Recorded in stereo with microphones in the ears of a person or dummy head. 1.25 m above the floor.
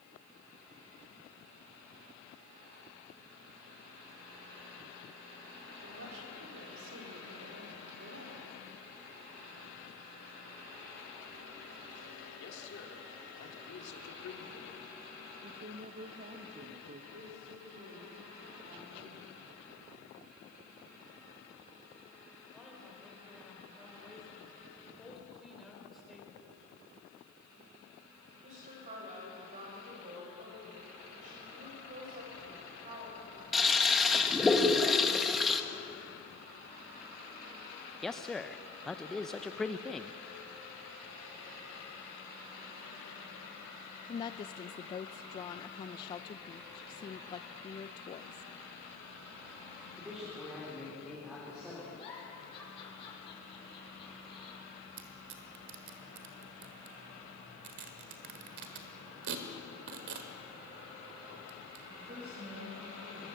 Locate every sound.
5.8 s a woman speaking: 75° right (ahead or behind), 4.5 m
12.4 s a man speaking: 70° left (ahead or behind), 3 m
15.4 s a woman speaking: 45° right (ahead or behind), 1.1 m
17.1 s a woman speaking: 50° right (ahead or behind), 5 m
22.5 s a woman speaking: 5° left (ahead or behind), 4 m
28.4 s a woman speaking: 40° right (ahead or behind), 7 m
33.5 s a toilet flushing: 5° left (ahead or behind), 1.4 m
38.0 s a man speaking: centre (ahead or behind), 0.6 m
44.1 s a woman speaking: 30° left (ahead or behind), 0.5 m
50.0 s a man speaking: 10° right (ahead or behind), 4 m
52.0 s a giggle: 30° left (ahead or behind), 9.5 m
55.0 s tearing paper: 55° right (ahead or behind), 1.5 m
61.9 s a woman speaking: 45° right (ahead or behind), 7 m